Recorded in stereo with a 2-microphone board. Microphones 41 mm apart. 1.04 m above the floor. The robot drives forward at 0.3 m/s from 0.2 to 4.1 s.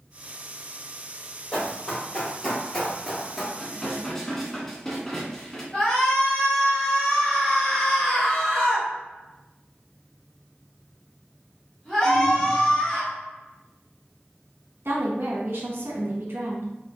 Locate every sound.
1.5 s running footsteps: 15° left (ahead or behind), 2.0 m; by 3.5 s centre (ahead or behind), 1.0 m
3.6 s dishes clattering: 15° left (ahead or behind), 1.3 m
5.7 s a shout: centre (ahead or behind), 0.9 m
12.0 s an alarm: 25° right (ahead or behind), 1.9 m
14.8 s a woman speaking: 60° right (ahead or behind), 1.2 m